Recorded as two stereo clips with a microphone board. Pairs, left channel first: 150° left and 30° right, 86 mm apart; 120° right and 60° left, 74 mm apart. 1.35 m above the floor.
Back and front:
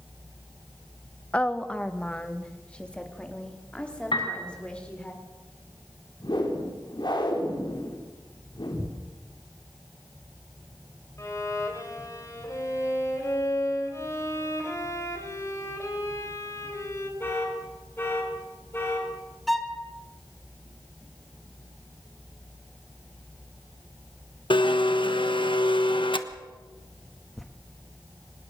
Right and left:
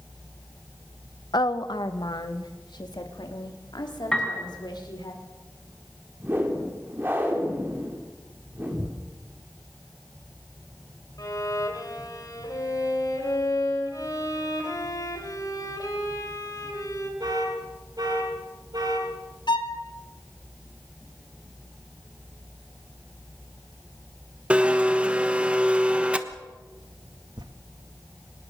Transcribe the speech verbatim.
Oh, Armand, she said quaintly, I sometimes wish you had...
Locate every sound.
1.3 s a woman speaking: 135° right, 1.2 m; by 5.1 s 130° right, 5.5 m
4.1 s a piano: 160° left, 6.5 m
6.2 s a whoosh: 120° left, 4.5 m
11.2 s a violin: 155° right, 3.5 m
17.2 s an alarm: 85° left, 5.5 m
19.5 s a violin: 120° right, 1.8 m
24.5 s a blender: 135° left, 1.2 m
26.3 s a whoosh: 60° left, 1.2 m